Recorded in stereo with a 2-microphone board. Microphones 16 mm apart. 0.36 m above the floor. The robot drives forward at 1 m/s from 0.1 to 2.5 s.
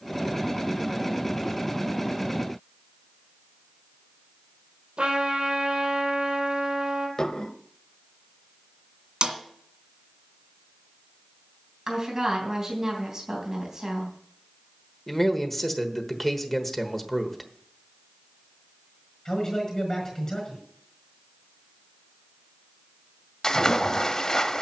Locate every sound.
5.0 s a trumpet: 75° right (ahead or behind), 3 m
7.2 s dishes clattering: 50° left (ahead or behind), 0.8 m
9.2 s a snare drum: 70° right (ahead or behind), 1.7 m
11.9 s a woman speaking: 30° right (ahead or behind), 3 m
15.1 s a man speaking: 15° left (ahead or behind), 1.2 m
19.2 s a man speaking: 40° left (ahead or behind), 5 m
23.4 s a splash: 45° left (ahead or behind), 1.4 m